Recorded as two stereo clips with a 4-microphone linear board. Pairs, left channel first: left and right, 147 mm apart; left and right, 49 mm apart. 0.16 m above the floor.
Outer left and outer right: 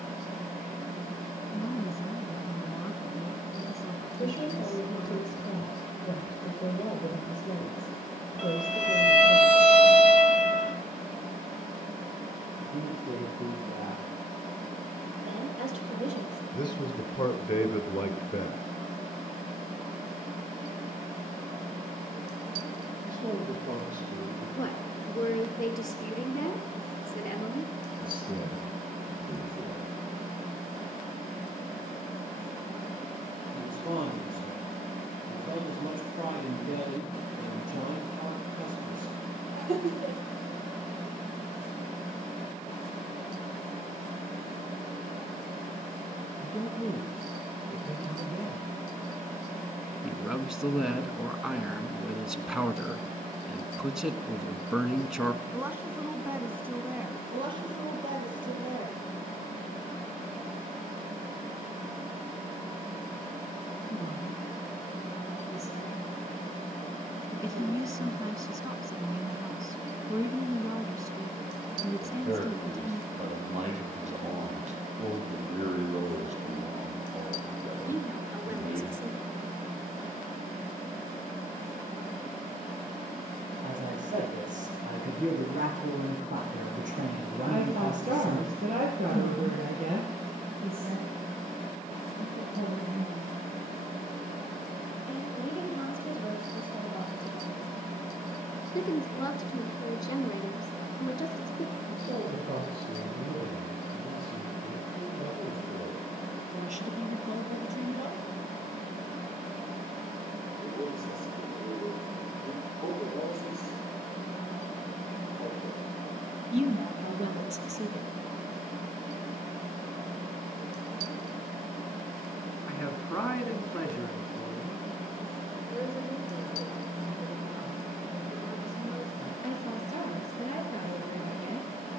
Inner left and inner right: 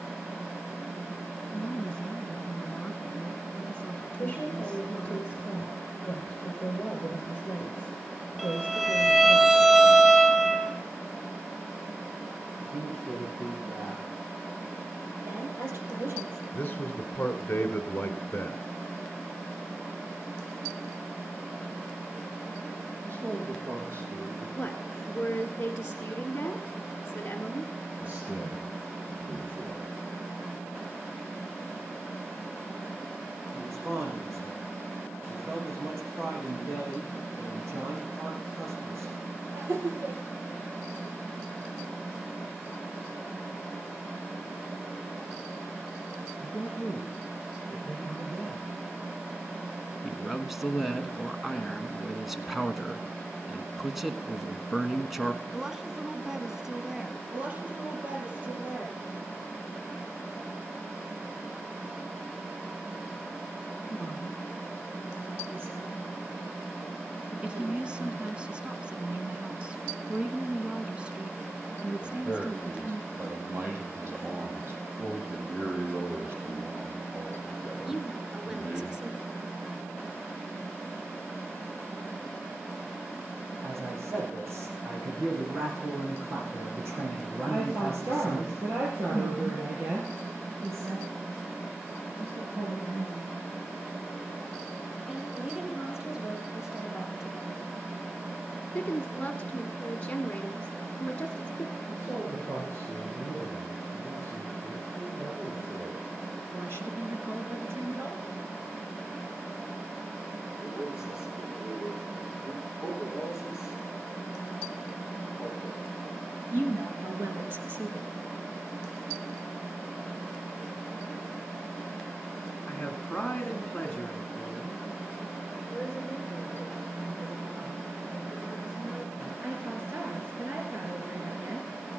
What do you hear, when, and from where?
1.5 s a woman speaking: 20° left (ahead or behind), 1.6 m
4.2 s a woman speaking: 30° left (ahead or behind), 2.5 m
8.4 s a violin: 10° right (ahead or behind), 2.5 m
12.6 s a man speaking: 65° right (ahead or behind), 4 m
15.2 s a woman speaking: 50° right (ahead or behind), 4.5 m
16.5 s a man speaking: 30° left (ahead or behind), 1.4 m
23.0 s a man speaking: 60° right (ahead or behind), 5.5 m
24.6 s a woman speaking: 25° left (ahead or behind), 1.7 m
28.0 s a man speaking: 35° right (ahead or behind), 2.5 m
33.5 s a man speaking: 65° right (ahead or behind), 7 m
39.5 s laughter: 65° right (ahead or behind), 3.5 m
46.4 s a man speaking: 15° right (ahead or behind), 2.5 m
50.0 s a man speaking: 5° right (ahead or behind), 1.2 m
55.5 s a woman speaking: 15° right (ahead or behind), 1.1 m
57.3 s a woman speaking: 30° right (ahead or behind), 5 m
63.8 s a woman speaking: 45° right (ahead or behind), 9.5 m
67.4 s a woman speaking: 25° right (ahead or behind), 1.2 m
72.0 s a man speaking: 50° right (ahead or behind), 5.5 m
77.8 s a woman speaking: 15° right (ahead or behind), 1.9 m
83.6 s a man speaking: 60° right (ahead or behind), 6.5 m
87.5 s a woman speaking: 55° right (ahead or behind), 3.5 m
89.0 s a woman speaking: 80° right, 8.5 m
95.1 s a woman speaking: 15° right (ahead or behind), 5 m
98.8 s a woman speaking: 30° left (ahead or behind), 1.1 m
101.9 s a man speaking: 80° right, 8.5 m
106.5 s a woman speaking: 55° right (ahead or behind), 2.5 m
110.6 s a man speaking: 25° right (ahead or behind), 7.5 m
116.5 s a woman speaking: 50° right (ahead or behind), 2.5 m
122.7 s a man speaking: 15° left (ahead or behind), 1.3 m
125.7 s a woman speaking: 15° right (ahead or behind), 2.5 m
129.4 s a woman speaking: 50° right (ahead or behind), 2.5 m